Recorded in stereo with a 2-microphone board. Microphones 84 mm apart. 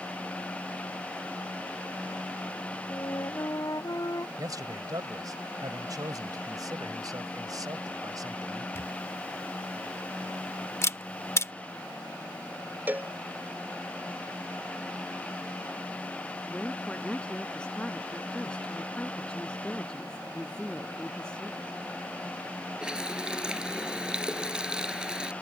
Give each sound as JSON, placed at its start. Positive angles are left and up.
{"t": 2.9, "sound": "a flute", "side_deg": 45}
{"t": 4.4, "sound": "a man speaking", "side_deg": -55}
{"t": 8.8, "sound": "a camera shutter", "side_deg": 35}
{"t": 12.9, "sound": "a cowbell", "side_deg": -20}
{"t": 16.5, "sound": "a woman speaking", "side_deg": 15}
{"t": 22.8, "sound": "a running tap", "side_deg": -10}